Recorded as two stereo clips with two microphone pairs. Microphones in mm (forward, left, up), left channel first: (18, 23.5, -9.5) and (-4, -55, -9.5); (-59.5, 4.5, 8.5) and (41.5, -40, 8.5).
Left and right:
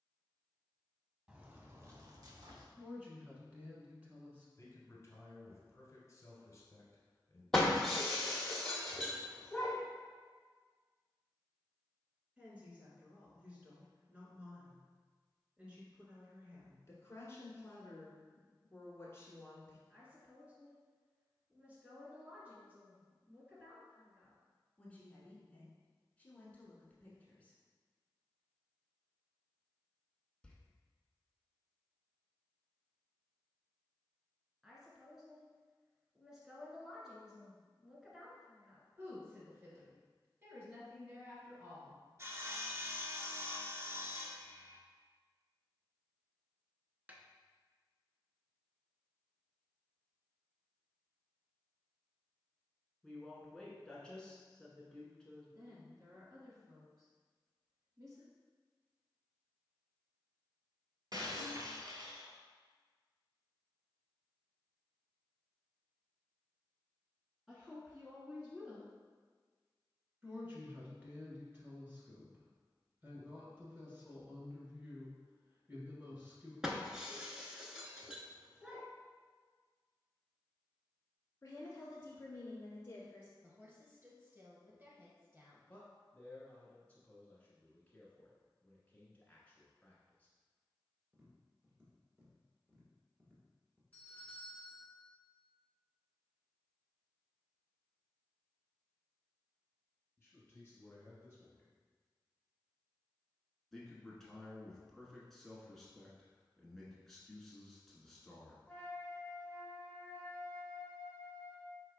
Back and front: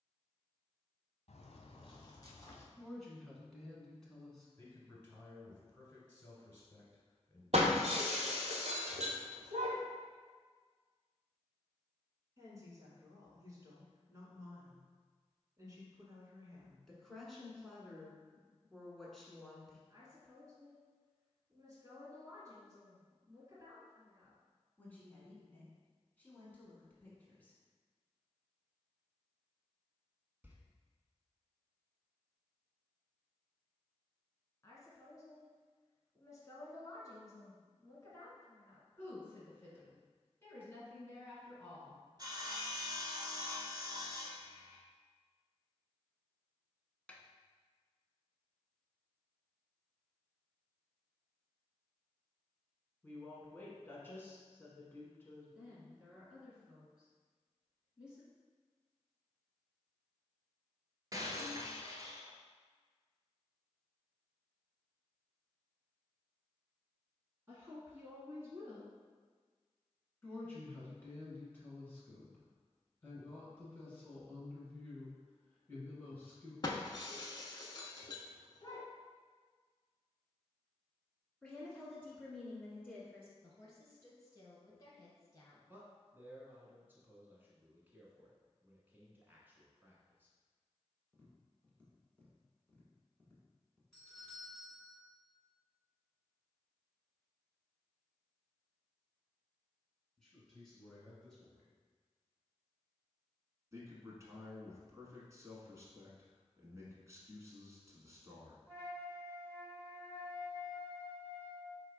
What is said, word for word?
George and Cunningham do tell us they can retire with perfect self-respect and Pansy's, after all, his dog, not mine. And she put out her hand. The crash and clatter were what she wanted. I suppose we, we must go in the lodgings and look about for now. When she had eaten it, she went to look at the pictures. I suppose we, we must go in the lodgings and look about for now. Pooh, said the fiddler. There is nothing there after all. We won't wait, Duchess, said the Duke to his... Then there are other folks. Missus I hope he always will. George and Cunningham do telescope and got the vessel under view in the most skillful... For him it held a deeper meaning than it did for his... The horses stood still with their heads down. But there I don't suppose I should really care for it when it came to actual practice. You should have tasted what I had this morning. They could retire with perfect self-respect and make excuses to the stars.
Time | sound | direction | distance
1.3 | footsteps | straight behind | 0.9 m
2.8 | a woman speaking | 120° right | 1.0 m
4.6 | a man speaking | 95° left | 1.3 m
7.5 | breaking glass | 10° right | 1.1 m
12.4 | a woman speaking | 45° right | 1.5 m
16.9 | a woman speaking | 70° left | 1.2 m
19.9 | a woman speaking | 50° right | 1.9 m
24.8 | a woman speaking | 115° left | 1.2 m
30.4 | a door slam | 15° left | 0.7 m
34.6 | a woman speaking | 175° left | 1.3 m
39.0 | a woman speaking | 145° right | 1.9 m
42.2 | sawing | 65° right | 0.6 m
47.1 | a snare drum | 140° right | 0.5 m
53.0 | a woman speaking | 140° left | 1.1 m
55.5 | a woman speaking | 100° right | 1.8 m
61.1 | breaking glass | 80° right | 0.7 m
67.5 | a woman speaking | 20° right | 1.3 m
70.2 | a woman speaking | 150° right | 1.8 m
76.6 | breaking glass | straight behind | 0.5 m
81.4 | a woman speaking | 85° left | 1.2 m
83.4 | a woman speaking | 155° right | 1.5 m
85.7 | a man speaking | 25° left | 1.2 m
91.1 | tapping | 140° right | 1.6 m
93.9 | a doorbell | 75° left | 1.5 m
100.2 | a man speaking | 75° left | 1.8 m
103.7 | a man speaking | 10° right | 1.1 m
108.7 | a flute | 135° left | 1.0 m